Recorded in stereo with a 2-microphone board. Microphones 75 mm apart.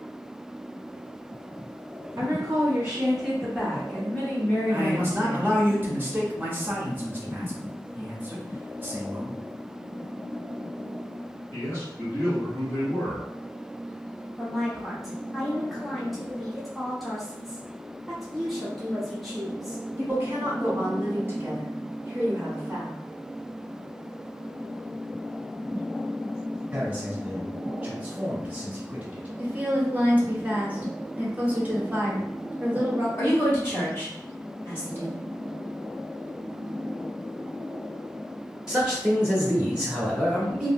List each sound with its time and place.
2.2 s a woman speaking: 40° right (ahead or behind), 0.9 m; by 5.5 s 45° left (ahead or behind), 1.5 m
4.7 s a man speaking: 25° right (ahead or behind), 0.8 m
11.5 s a man speaking: 30° left (ahead or behind), 1.2 m
14.4 s a woman speaking: centre (ahead or behind), 0.7 m
20.0 s a woman speaking: 25° right (ahead or behind), 1.1 m
26.7 s a man speaking: 20° right (ahead or behind), 0.8 m
29.4 s a woman speaking: 20° right (ahead or behind), 0.8 m
33.2 s a woman speaking: 30° left (ahead or behind), 1.6 m
38.7 s a man speaking: 10° right (ahead or behind), 0.8 m